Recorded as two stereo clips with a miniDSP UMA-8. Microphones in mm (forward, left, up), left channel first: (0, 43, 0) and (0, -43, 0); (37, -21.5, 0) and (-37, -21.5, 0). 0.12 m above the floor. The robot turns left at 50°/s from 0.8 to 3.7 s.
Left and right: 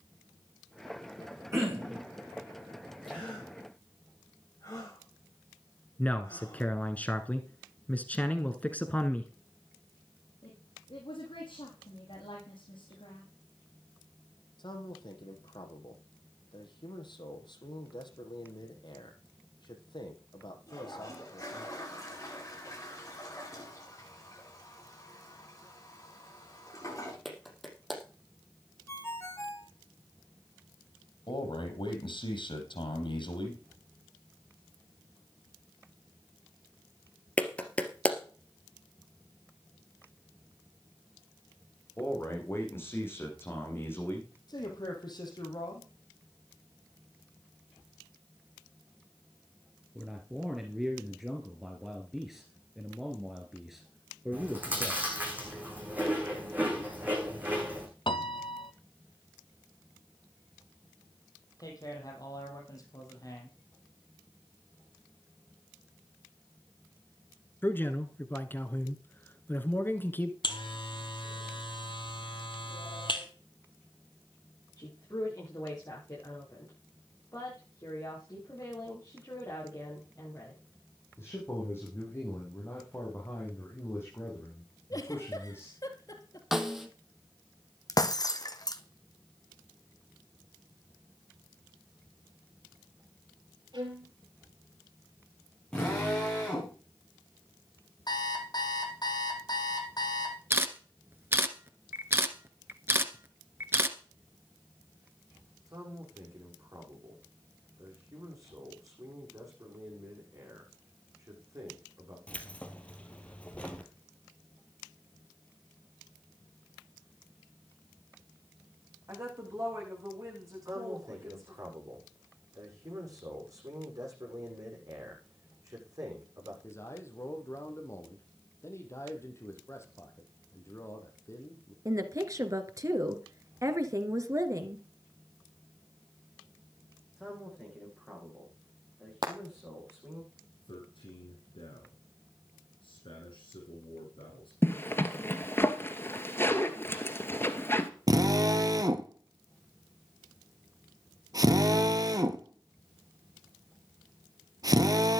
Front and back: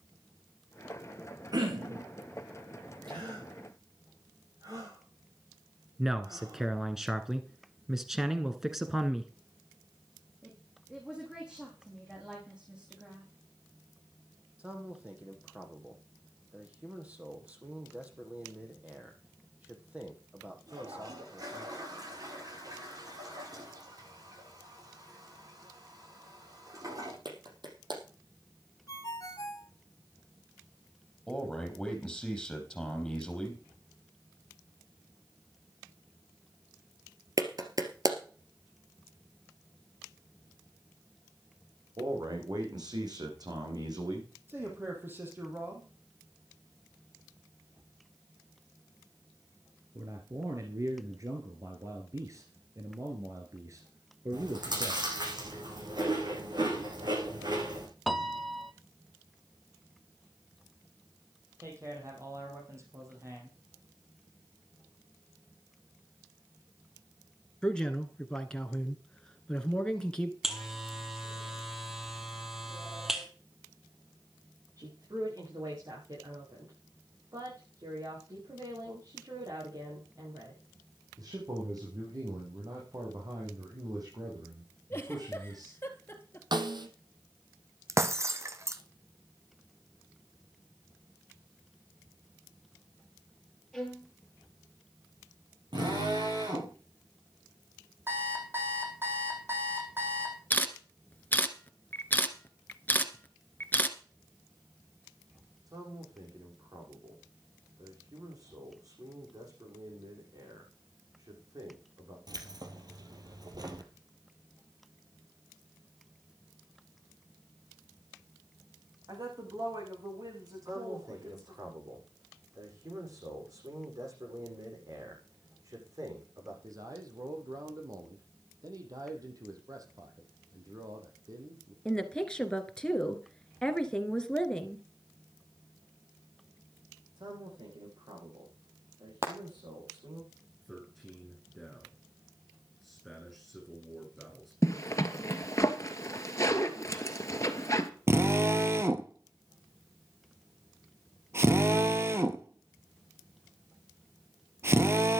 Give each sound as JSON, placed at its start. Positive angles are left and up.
{"t": 1.5, "sound": "throat clearing", "azimuth_deg": -145, "distance_m": 6.5}
{"t": 3.0, "sound": "a gasp", "azimuth_deg": 175, "distance_m": 9.0}
{"t": 6.0, "sound": "a man speaking", "azimuth_deg": 105, "distance_m": 1.2}
{"t": 10.4, "sound": "a woman speaking", "azimuth_deg": 105, "distance_m": 5.5}
{"t": 14.6, "sound": "a man speaking", "azimuth_deg": 110, "distance_m": 3.5}
{"t": 20.7, "sound": "a toilet flushing", "azimuth_deg": 145, "distance_m": 9.5}
{"t": 27.2, "sound": "a clap", "azimuth_deg": 180, "distance_m": 4.0}
{"t": 28.9, "sound": "a ringtone", "azimuth_deg": 30, "distance_m": 1.6}
{"t": 31.3, "sound": "a man speaking", "azimuth_deg": 85, "distance_m": 5.0}
{"t": 37.4, "sound": "a clap", "azimuth_deg": 160, "distance_m": 2.0}
{"t": 42.0, "sound": "a man speaking", "azimuth_deg": 155, "distance_m": 6.0}
{"t": 44.5, "sound": "a man speaking", "azimuth_deg": 120, "distance_m": 4.0}
{"t": 50.0, "sound": "a man speaking", "azimuth_deg": -175, "distance_m": 2.0}
{"t": 54.3, "sound": "chewing", "azimuth_deg": -160, "distance_m": 8.0}
{"t": 58.1, "sound": "a piano", "azimuth_deg": 90, "distance_m": 1.0}
{"t": 61.6, "sound": "a man speaking", "azimuth_deg": 135, "distance_m": 4.5}
{"t": 67.6, "sound": "a man speaking", "azimuth_deg": 65, "distance_m": 1.5}
{"t": 70.4, "sound": "a buzzer", "azimuth_deg": 95, "distance_m": 1.9}
{"t": 74.8, "sound": "a woman speaking", "azimuth_deg": 145, "distance_m": 9.0}
{"t": 81.2, "sound": "a man speaking", "azimuth_deg": 150, "distance_m": 5.5}
{"t": 84.9, "sound": "a giggle", "azimuth_deg": 55, "distance_m": 2.0}
{"t": 86.5, "sound": "a snare drum", "azimuth_deg": -175, "distance_m": 2.0}
{"t": 87.9, "sound": "breaking glass", "azimuth_deg": 130, "distance_m": 1.0}
{"t": 93.7, "sound": "a violin", "azimuth_deg": -80, "distance_m": 3.5}
{"t": 95.7, "sound": "a drill", "azimuth_deg": 170, "distance_m": 9.0}
{"t": 98.1, "sound": "an alarm clock", "azimuth_deg": 120, "distance_m": 3.0}
{"t": 100.5, "sound": "a camera shutter", "azimuth_deg": -45, "distance_m": 1.4}
{"t": 105.7, "sound": "a man speaking", "azimuth_deg": -140, "distance_m": 8.5}
{"t": 112.3, "sound": "keys jangling", "azimuth_deg": 165, "distance_m": 2.0}
{"t": 119.1, "sound": "a woman speaking", "azimuth_deg": -145, "distance_m": 8.5}
{"t": 120.6, "sound": "a man speaking", "azimuth_deg": -140, "distance_m": 8.0}
{"t": 126.6, "sound": "a man speaking", "azimuth_deg": 145, "distance_m": 3.5}
{"t": 131.8, "sound": "a woman speaking", "azimuth_deg": -70, "distance_m": 1.7}
{"t": 137.2, "sound": "a man speaking", "azimuth_deg": -175, "distance_m": 8.5}
{"t": 139.2, "sound": "frying", "azimuth_deg": -125, "distance_m": 2.5}
{"t": 140.6, "sound": "a man speaking", "azimuth_deg": 90, "distance_m": 7.0}
{"t": 144.6, "sound": "a zipper", "azimuth_deg": 35, "distance_m": 1.6}
{"t": 148.1, "sound": "a drill", "azimuth_deg": -125, "distance_m": 1.0}